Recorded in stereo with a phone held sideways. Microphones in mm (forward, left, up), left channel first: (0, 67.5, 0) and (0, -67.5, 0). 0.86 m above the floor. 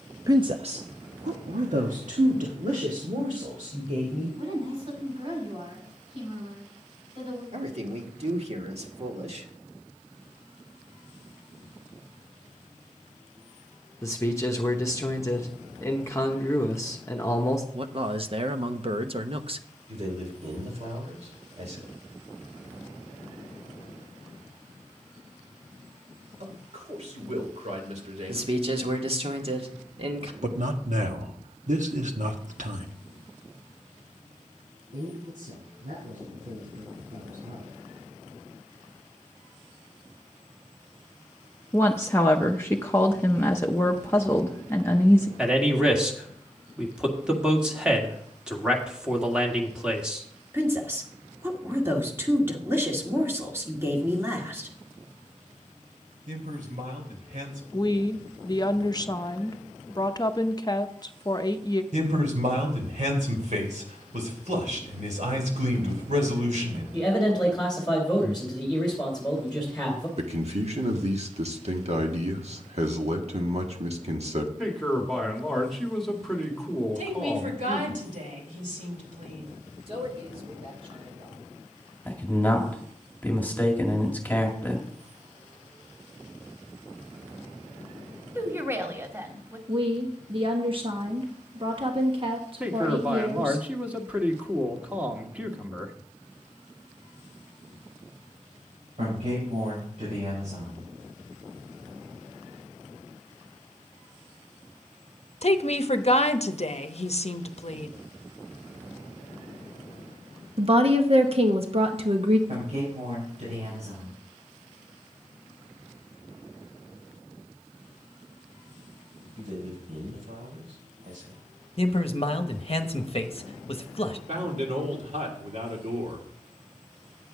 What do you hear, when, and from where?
0.3 s a woman speaking: 25° right (ahead or behind), 0.5 m; by 4.3 s 65° right (ahead or behind), 3 m
4.4 s a woman speaking: 45° right (ahead or behind), 6.5 m
7.5 s a man speaking: 50° right (ahead or behind), 1.8 m
14.0 s a man speaking: 20° left (ahead or behind), 1.0 m
17.7 s a man speaking: 45° right (ahead or behind), 0.8 m
19.9 s a man speaking: 55° right (ahead or behind), 4 m
26.4 s a man speaking: 55° right (ahead or behind), 2.5 m
28.3 s a man speaking: 45° right (ahead or behind), 1.6 m
30.4 s a man speaking: 65° right (ahead or behind), 1.5 m
34.9 s a man speaking: 75° right (ahead or behind), 7 m
41.7 s a woman speaking: 20° left (ahead or behind), 0.7 m
45.4 s a man speaking: 5° right (ahead or behind), 1.9 m
50.5 s a woman speaking: 20° right (ahead or behind), 2 m
56.3 s a man speaking: 85° right, 3 m
57.7 s a woman speaking: 30° left (ahead or behind), 0.7 m
61.9 s a man speaking: 65° right (ahead or behind), 3 m
66.9 s a man speaking: 5° left (ahead or behind), 2.5 m
70.2 s a man speaking: 55° right (ahead or behind), 1.4 m
74.6 s a man speaking: centre (ahead or behind), 2 m
77.0 s a woman speaking: 80° right, 3.5 m
79.9 s a man speaking: 45° right (ahead or behind), 3 m
82.0 s a man speaking: 15° left (ahead or behind), 2.0 m
88.3 s a woman speaking: 20° right (ahead or behind), 1.8 m
89.7 s a woman speaking: 40° right (ahead or behind), 1.3 m
92.6 s a man speaking: 10° right (ahead or behind), 1.4 m
99.0 s a man speaking: 55° right (ahead or behind), 5.5 m
105.4 s a woman speaking: 55° left (ahead or behind), 0.8 m
110.6 s a woman speaking: 50° right (ahead or behind), 0.9 m
112.5 s a man speaking: 60° right (ahead or behind), 4.5 m
119.4 s a man speaking: 80° right, 4 m
121.8 s a man speaking: 50° left (ahead or behind), 0.9 m
124.3 s a man speaking: 60° right (ahead or behind), 2.5 m